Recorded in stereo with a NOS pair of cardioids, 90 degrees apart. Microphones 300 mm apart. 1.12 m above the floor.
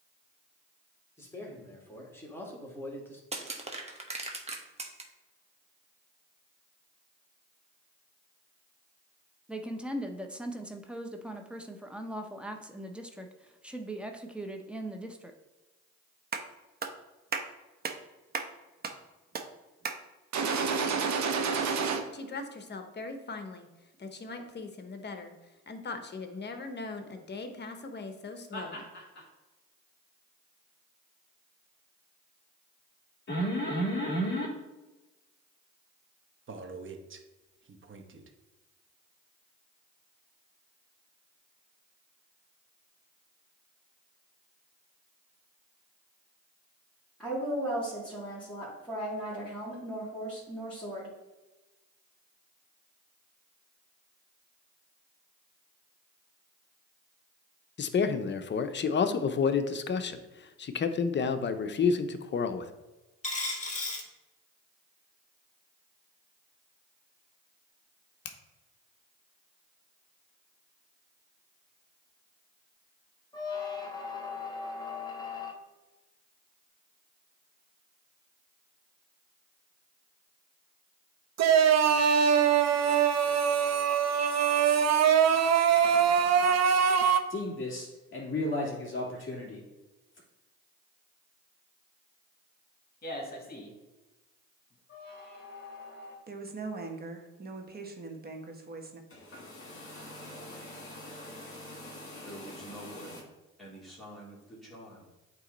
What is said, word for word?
To spare him, therefore, she also avoided to... They contended that sentence imposed upon a person for unlawful acts in the district should be executed in the district. She dressed herself very finely, that she might please him the better, and thought she had never known a day pass away so slowly. Follow it, he pointed. I will well, said Sir Lancelot, for I have neither helm, nor horse, nor sword. To spare him, therefore, she also avoided discussion. She kept him down by refusing to quarrel with him. Seeing this and realizing his opportunity. Yes, I see. There was no anger, no impatience in the banker's voice. There was nowhere any sign of the child.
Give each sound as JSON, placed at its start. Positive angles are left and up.
{"t": 1.2, "sound": "a man speaking", "azimuth_deg": 10, "distance_m": 2.5}
{"t": 3.3, "sound": "crushing", "azimuth_deg": -20, "distance_m": 1.1}
{"t": 9.5, "sound": "a woman speaking", "azimuth_deg": -5, "distance_m": 0.7}
{"t": 16.3, "sound": "a clap", "azimuth_deg": -35, "distance_m": 0.7}
{"t": 20.3, "sound": "a gunshot", "azimuth_deg": -65, "distance_m": 0.9}
{"t": 22.1, "sound": "a woman speaking", "azimuth_deg": 35, "distance_m": 1.0}
{"t": 28.5, "sound": "laughter", "azimuth_deg": 35, "distance_m": 3.0}
{"t": 33.3, "sound": "an alarm", "azimuth_deg": 40, "distance_m": 3.0}
{"t": 36.5, "sound": "a man speaking", "azimuth_deg": -40, "distance_m": 1.1}
{"t": 47.2, "sound": "a woman speaking", "azimuth_deg": 5, "distance_m": 2.5}
{"t": 57.8, "sound": "a man speaking", "azimuth_deg": 40, "distance_m": 0.6}
{"t": 63.2, "sound": "a dropped coin", "azimuth_deg": 25, "distance_m": 1.2}
{"t": 68.2, "sound": "a finger snap", "azimuth_deg": 50, "distance_m": 0.8}
{"t": 73.3, "sound": "a squeak", "azimuth_deg": 15, "distance_m": 0.9}
{"t": 81.4, "sound": "a shout", "azimuth_deg": -60, "distance_m": 0.9}
{"t": 87.3, "sound": "a man speaking", "azimuth_deg": 40, "distance_m": 3.0}
{"t": 93.0, "sound": "a man speaking", "azimuth_deg": 30, "distance_m": 2.0}
{"t": 94.9, "sound": "a squeak", "azimuth_deg": 35, "distance_m": 1.7}
{"t": 96.3, "sound": "a woman speaking", "azimuth_deg": -30, "distance_m": 1.3}
{"t": 99.1, "sound": "a hair dryer", "azimuth_deg": 45, "distance_m": 1.7}
{"t": 102.2, "sound": "a man speaking", "azimuth_deg": 0, "distance_m": 2.5}